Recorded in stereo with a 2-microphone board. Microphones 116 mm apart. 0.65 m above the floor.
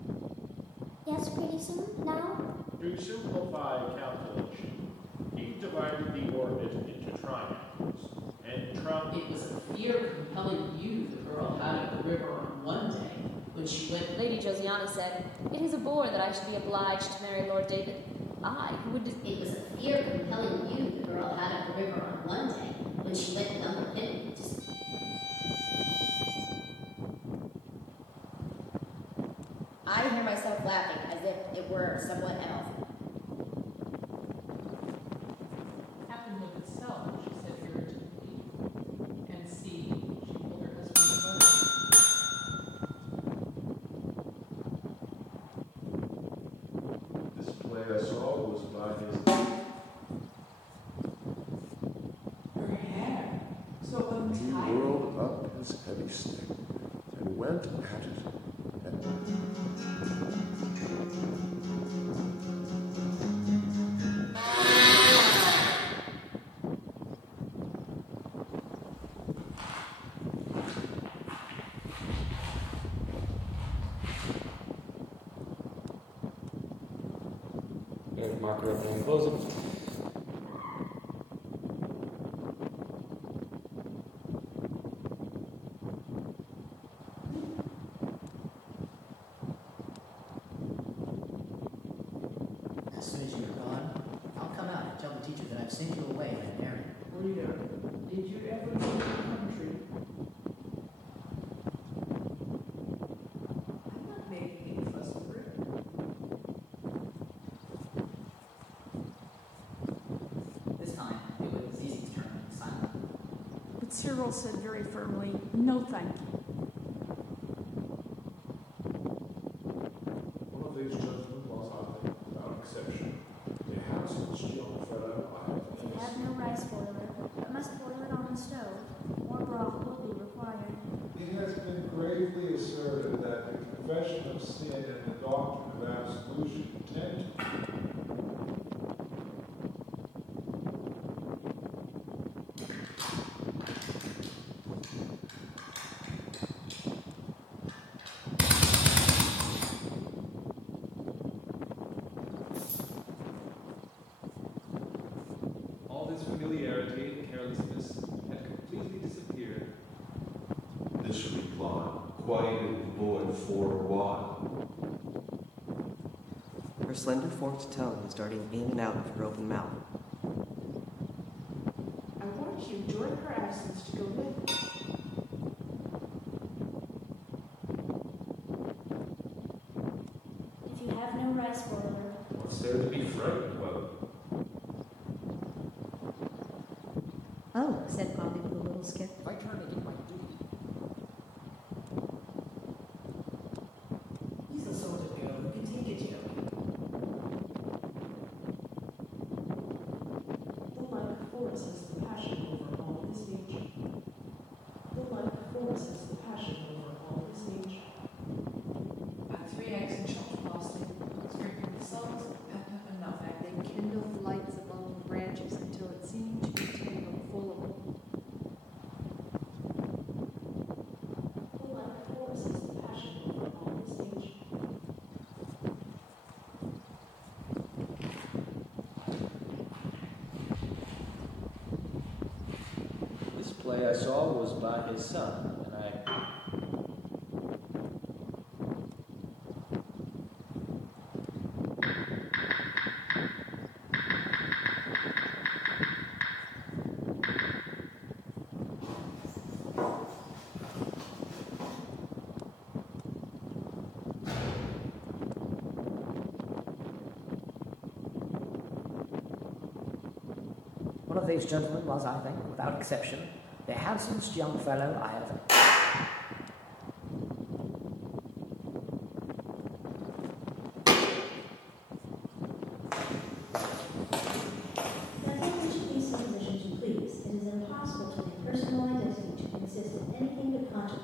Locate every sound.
1.1 s a woman speaking: 40° right (ahead or behind), 1.1 m
2.8 s a man speaking: 10° right (ahead or behind), 1.3 m
9.1 s a woman speaking: 50° right (ahead or behind), 3.5 m
14.2 s a woman speaking: 35° right (ahead or behind), 0.7 m
19.2 s a woman speaking: 55° left (ahead or behind), 3.5 m
24.6 s a violin: 35° right (ahead or behind), 1.4 m
29.9 s a woman speaking: 45° left (ahead or behind), 0.9 m
36.1 s a woman speaking: 25° left (ahead or behind), 2.5 m
41.0 s a buzzer: 20° right (ahead or behind), 0.7 m
47.4 s a man speaking: 5° left (ahead or behind), 3.5 m
49.3 s a snare drum: 55° left (ahead or behind), 0.9 m
52.6 s a woman speaking: 35° right (ahead or behind), 3.5 m
54.2 s a man speaking: 20° right (ahead or behind), 0.8 m
59.0 s a guitar: 45° left (ahead or behind), 3.5 m
64.3 s a blender: 45° right (ahead or behind), 0.8 m
68.5 s footsteps: 60° right (ahead or behind), 1.6 m; by 74.5 s 5° right (ahead or behind), 4.5 m
78.2 s writing: 55° right (ahead or behind), 0.7 m
80.5 s a bird: 65° right (ahead or behind), 2.5 m
87.3 s a whoosh: 30° left (ahead or behind), 3 m
92.9 s a man speaking: 30° right (ahead or behind), 1.3 m
97.1 s a woman speaking: 15° right (ahead or behind), 4 m
98.8 s a whoosh: 20° left (ahead or behind), 1.5 m
103.9 s a woman speaking: 20° left (ahead or behind), 2.5 m
110.8 s a man speaking: 20° right (ahead or behind), 2 m
113.8 s a woman speaking: 25° left (ahead or behind), 0.6 m
120.5 s a man speaking: 40° left (ahead or behind), 2.5 m
125.7 s a woman speaking: 25° right (ahead or behind), 1.2 m
131.2 s a man speaking: 75° right (ahead or behind), 3 m
137.4 s breaking glass: 20° left (ahead or behind), 3 m
142.6 s crushing: 55° right (ahead or behind), 2.5 m
148.4 s a drill: 10° right (ahead or behind), 0.9 m
152.5 s a dropped coin: 85° right, 3.5 m
155.9 s a man speaking: centre (ahead or behind), 1.0 m
161.0 s a man speaking: 10° right (ahead or behind), 4 m
166.9 s a man speaking: 5° right (ahead or behind), 0.6 m
172.2 s a woman speaking: 10° left (ahead or behind), 2 m
174.5 s dishes clattering: 75° right (ahead or behind), 1.3 m
180.7 s a woman speaking: 60° left (ahead or behind), 1.3 m
182.4 s a man speaking: 20° right (ahead or behind), 2 m
187.5 s a woman speaking: 10° right (ahead or behind), 0.5 m
189.2 s a man speaking: 35° left (ahead or behind), 0.8 m
194.5 s a man speaking: 40° right (ahead or behind), 3 m
200.8 s a woman speaking: 25° right (ahead or behind), 2 m
204.9 s a woman speaking: 65° left (ahead or behind), 1.9 m
209.3 s a woman speaking: 10° left (ahead or behind), 3.5 m
213.4 s a woman speaking: centre (ahead or behind), 1.4 m
216.6 s a finger snap: 40° right (ahead or behind), 0.9 m
221.6 s a woman speaking: 40° right (ahead or behind), 2.5 m
226.9 s footsteps: 35° left (ahead or behind), 0.8 m; by 233.3 s 55° right (ahead or behind), 4 m
233.4 s a man speaking: 55° right (ahead or behind), 0.9 m
236.1 s a piano: 10° right (ahead or behind), 2 m
241.8 s typing on a keyboard: 20° left (ahead or behind), 1.7 m
248.8 s running footsteps: 45° left (ahead or behind), 3.5 m; by 251.8 s 15° right (ahead or behind), 5 m
254.2 s an explosion: 35° left (ahead or behind), 2.5 m
261.1 s a man speaking: 20° right (ahead or behind), 0.7 m
265.5 s a clap: 55° left (ahead or behind), 1.6 m
270.9 s a thud: 35° right (ahead or behind), 0.6 m
272.9 s footsteps: 5° right (ahead or behind), 1.8 m; by 276.2 s 25° left (ahead or behind), 1.0 m
275.2 s a woman speaking: 60° left (ahead or behind), 2 m